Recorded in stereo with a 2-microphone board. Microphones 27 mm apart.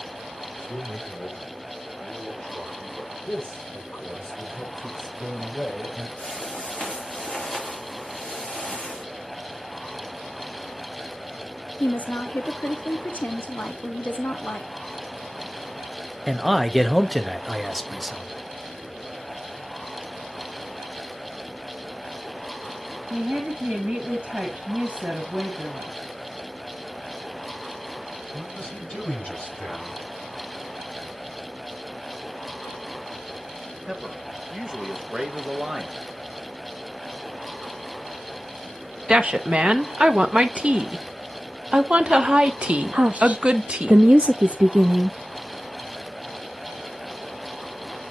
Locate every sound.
0.6 s a man speaking: 50° left (ahead or behind), 4 m; by 3.1 s 30° left (ahead or behind), 5 m
3.3 s a man speaking: 20° left (ahead or behind), 6.5 m
6.2 s a whoosh: 45° left (ahead or behind), 3.5 m
11.8 s a woman speaking: 75° left (ahead or behind), 0.8 m
16.3 s a man speaking: 5° right (ahead or behind), 0.9 m
23.1 s a woman speaking: 45° right (ahead or behind), 2 m
28.3 s a man speaking: 45° left (ahead or behind), 5.5 m
33.9 s a man speaking: 25° right (ahead or behind), 1.5 m
39.1 s a woman speaking: 40° right (ahead or behind), 0.8 m
42.9 s a woman speaking: 50° right (ahead or behind), 0.5 m